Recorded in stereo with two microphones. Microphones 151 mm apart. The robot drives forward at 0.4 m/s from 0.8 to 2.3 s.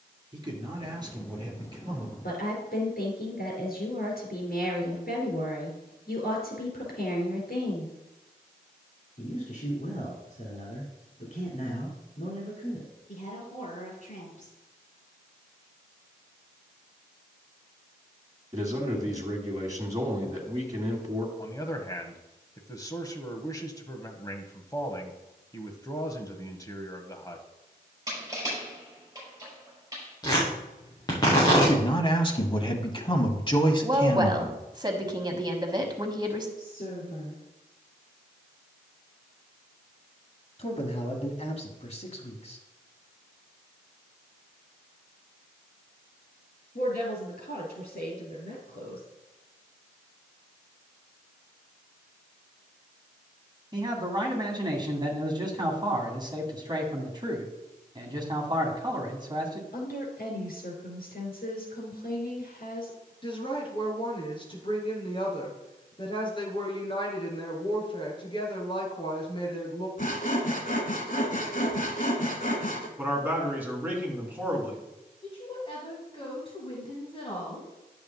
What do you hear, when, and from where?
0.3 s a man speaking: 30° right (ahead or behind), 3 m; by 2.1 s 25° right (ahead or behind), 3.5 m
2.2 s a woman speaking: 70° left (ahead or behind), 3.5 m
9.2 s a man speaking: 55° left (ahead or behind), 2.5 m
13.1 s a woman speaking: 50° left (ahead or behind), 4 m
18.5 s a man speaking: 25° right (ahead or behind), 1.4 m
21.4 s a man speaking: 20° left (ahead or behind), 1.0 m
28.1 s crushing: 20° right (ahead or behind), 5.5 m
30.2 s tearing paper: 25° left (ahead or behind), 4.5 m
31.6 s a man speaking: 30° left (ahead or behind), 1.3 m
33.8 s a woman speaking: 25° right (ahead or behind), 1.3 m
36.6 s a woman speaking: 60° left (ahead or behind), 3 m
40.6 s a man speaking: 45° left (ahead or behind), 1.8 m
46.8 s a woman speaking: 75° left (ahead or behind), 4 m
53.7 s a man speaking: 30° right (ahead or behind), 1.8 m
59.7 s a woman speaking: 70° left (ahead or behind), 3 m
63.2 s a woman speaking: 30° left (ahead or behind), 3 m
70.0 s sawing: 60° left (ahead or behind), 1.4 m
73.0 s a man speaking: 10° right (ahead or behind), 2.5 m
75.2 s a woman speaking: 35° left (ahead or behind), 1.9 m